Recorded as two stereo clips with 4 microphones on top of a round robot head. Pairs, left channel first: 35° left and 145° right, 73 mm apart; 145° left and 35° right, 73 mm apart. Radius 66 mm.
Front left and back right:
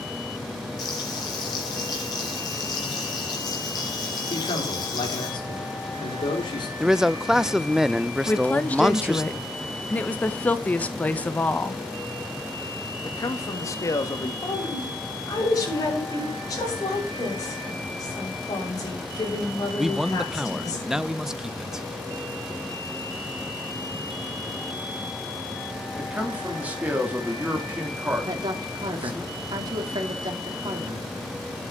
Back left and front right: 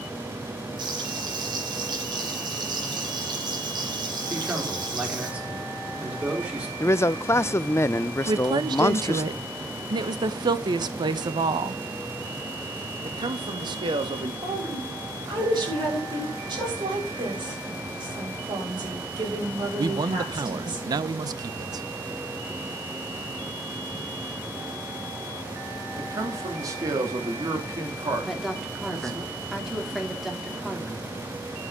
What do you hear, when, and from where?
0.8 s frying: 5° right, 5.5 m
4.3 s a man speaking: 40° left, 3.5 m
6.8 s a man speaking: 135° left, 0.5 m
8.3 s a woman speaking: 35° right, 1.1 m
13.0 s a man speaking: 15° right, 1.7 m
14.4 s a woman speaking: 5° right, 7.5 m
19.8 s a man speaking: 65° right, 0.5 m
25.9 s a man speaking: 75° right, 3 m
28.2 s a woman speaking: 120° right, 2.5 m